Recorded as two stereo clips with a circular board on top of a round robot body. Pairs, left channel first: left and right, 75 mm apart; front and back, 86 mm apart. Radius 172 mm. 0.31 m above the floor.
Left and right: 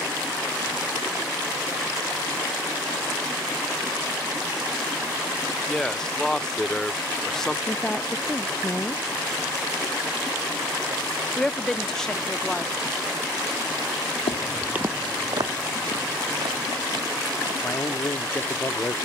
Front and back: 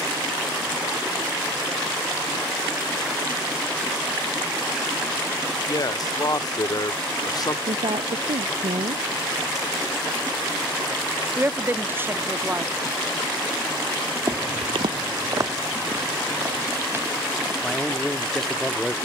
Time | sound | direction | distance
5.7 | a man speaking | 10° left | ?
7.7 | a woman speaking | 170° left | ?
11.4 | a woman speaking | 165° left | ?
14.3 | footsteps | 115° left | ?
17.6 | a man speaking | 80° left | ?